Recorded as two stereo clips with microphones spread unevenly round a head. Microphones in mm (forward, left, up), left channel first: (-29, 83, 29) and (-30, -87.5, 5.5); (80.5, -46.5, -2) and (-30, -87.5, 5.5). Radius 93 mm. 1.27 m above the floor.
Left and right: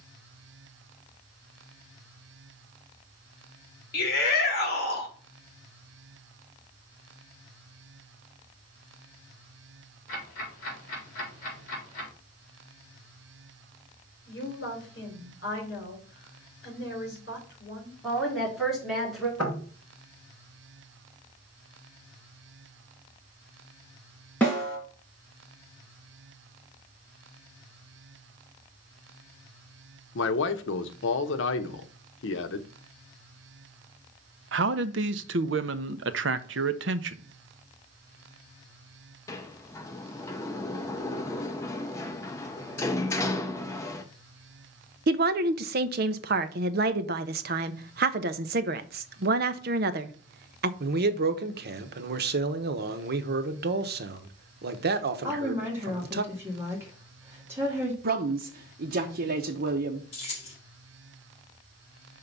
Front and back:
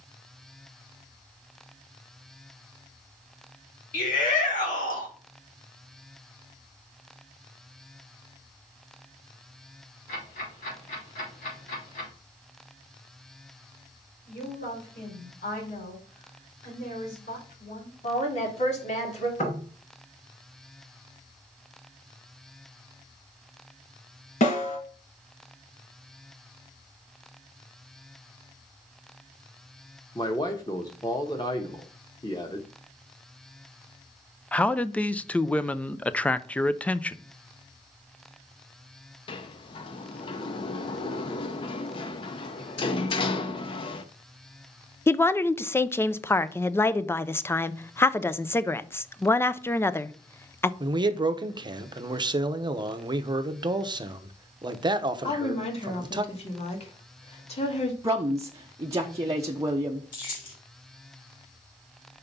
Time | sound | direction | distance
3.9 | a shout | 45° left | 2 m
10.1 | ticking | 40° left | 3 m
14.3 | a woman speaking | 50° left | 4 m
18.0 | a woman speaking | straight ahead | 3 m
19.4 | knocking | 10° left | 4.5 m
24.4 | a snare drum | 10° left | 3 m
30.1 | a man speaking | 90° left | 0.8 m
34.5 | a man speaking | 60° right | 0.6 m
39.3 | a sliding door | 35° left | 0.5 m
45.1 | a woman speaking | 50° right | 0.6 m
50.8 | a man speaking | 105° right | 0.9 m
55.2 | a woman speaking | 10° right | 2 m
58.0 | a woman speaking | 95° right | 0.8 m
60.1 | keys jangling | 30° left | 3 m